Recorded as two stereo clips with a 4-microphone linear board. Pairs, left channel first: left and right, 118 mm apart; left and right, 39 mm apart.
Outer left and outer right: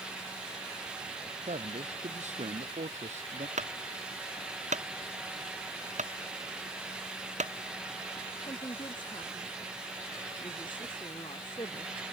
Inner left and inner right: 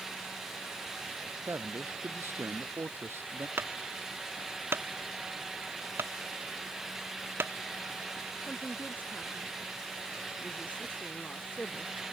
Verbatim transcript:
Cavendish could destroy the fortress. Something good happened. This is just a lot of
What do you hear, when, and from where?
1.5 s a man speaking: 75° right (ahead or behind)
3.6 s a clunk: 80° right
8.5 s a woman speaking: 40° left (ahead or behind)